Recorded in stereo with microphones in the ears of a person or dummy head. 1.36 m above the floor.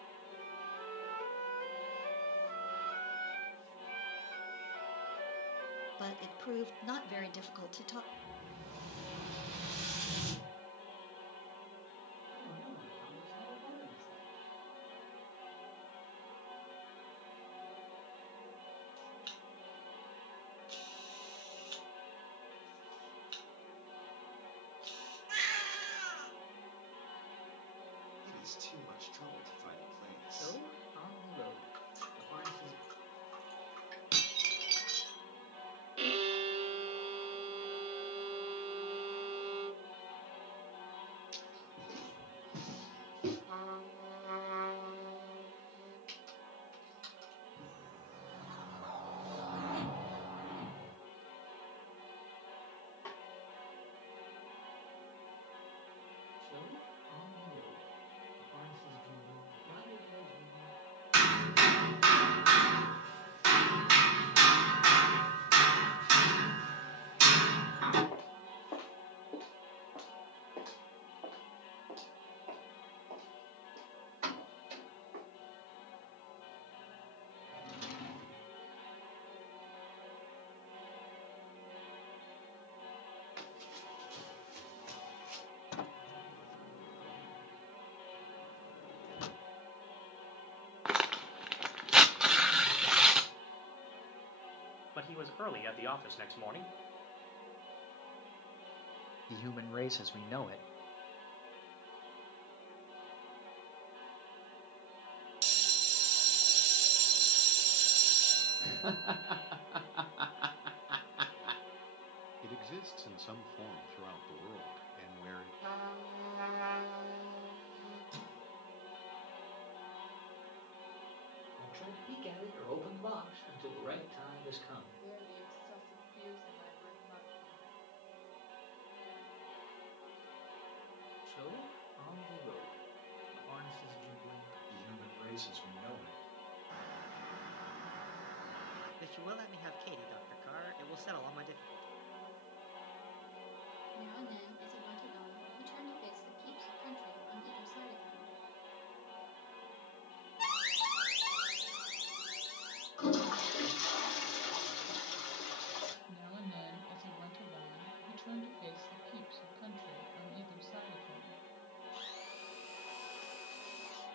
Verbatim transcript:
But it proved not very difficult to talk. It is too much trouble to find a place. So, on the road. The harnesses. But he was early at the office next morning. The human race as we know it. It exists in some form throughout the world, and where Don't try to peek at it or open the box until the right time has come. There, the excessive fears in my brain left me. So, on the road, the harnesses jingling, the human race as we know it. If you will let me have Katie, Doctor Carr, it will settle all my difficulties. Now and then, as he wandered on, he turned to face the peeps of country on either side of him. Now and then, as he went along, he turned to face the peeps of country on either side of him.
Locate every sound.
0.3 s a flute: 60° right (ahead or behind), 5 m
6.0 s a woman speaking: 55° left (ahead or behind), 1.3 m
8.1 s an explosion: 45° right (ahead or behind), 5.5 m
12.3 s a man speaking: 25° right (ahead or behind), 3 m
19.0 s a camera shutter: 20° right (ahead or behind), 1.6 m
25.3 s a baby crying: 75° right (ahead or behind), 2.0 m
28.2 s a man speaking: 90° right, 1.8 m
30.3 s a man speaking: 85° left, 1.9 m
31.7 s a running tap: 70° right (ahead or behind), 4.5 m
34.1 s dishes clattering: 70° right (ahead or behind), 2 m
36.0 s a violin: 30° right (ahead or behind), 0.8 m
41.3 s footsteps: 50° right (ahead or behind), 3.5 m; by 43.4 s 35° right (ahead or behind), 1.9 m
43.5 s a trumpet: 70° right (ahead or behind), 1.7 m
46.1 s typing on a keyboard: 45° right (ahead or behind), 3.5 m
47.6 s a whoosh: 25° right (ahead or behind), 2.5 m
53.0 s a snare drum: 15° left (ahead or behind), 1.8 m
56.4 s a man speaking: 45° right (ahead or behind), 5 m
61.1 s hammering: 70° right (ahead or behind), 3 m
68.1 s footsteps: 30° left (ahead or behind), 2 m; by 75.2 s 55° right (ahead or behind), 3.5 m
74.2 s a pop: 40° right (ahead or behind), 5.5 m
77.5 s a drawer: 55° left (ahead or behind), 1.7 m
83.4 s running footsteps: 60° right (ahead or behind), 5 m; by 85.4 s 40° right (ahead or behind), 2.5 m
85.7 s a sliding door: 80° left, 0.7 m
90.8 s tearing paper: centre (ahead or behind), 0.5 m
95.0 s a man speaking: 15° left (ahead or behind), 1.3 m
99.3 s a man speaking: 20° left (ahead or behind), 0.6 m
105.4 s a bell: 60° right (ahead or behind), 1.0 m
108.6 s laughter: 20° right (ahead or behind), 1.3 m
112.4 s a man speaking: centre (ahead or behind), 0.7 m
115.6 s a trumpet: 60° right (ahead or behind), 3 m
118.1 s a microwave: 80° right, 5 m
121.6 s a man speaking: 10° right (ahead or behind), 3.5 m
125.0 s a woman speaking: 20° left (ahead or behind), 2.5 m
131.3 s a man speaking: 80° left, 1.7 m
134.7 s a man speaking: 50° right (ahead or behind), 3 m
136.7 s a bird: 45° right (ahead or behind), 4.5 m
139.0 s a man speaking: 55° right (ahead or behind), 0.5 m
143.9 s a woman speaking: 70° left (ahead or behind), 2 m
150.4 s an alarm: 50° left (ahead or behind), 2 m
153.0 s a toilet flushing: 65° left (ahead or behind), 1.6 m
156.1 s a woman speaking: 30° right (ahead or behind), 1.1 m
161.9 s a blender: 30° left (ahead or behind), 1.6 m